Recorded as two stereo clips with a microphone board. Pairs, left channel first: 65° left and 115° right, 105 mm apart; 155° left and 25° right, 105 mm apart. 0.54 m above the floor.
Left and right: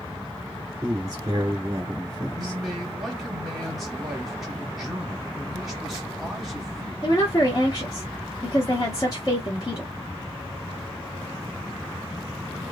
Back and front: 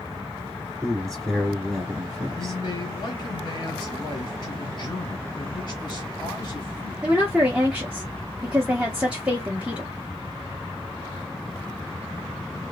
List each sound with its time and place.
0.8 s a man speaking: 110° right, 0.9 m
2.3 s a man speaking: 160° left, 1.5 m
7.0 s a woman speaking: 50° left, 0.8 m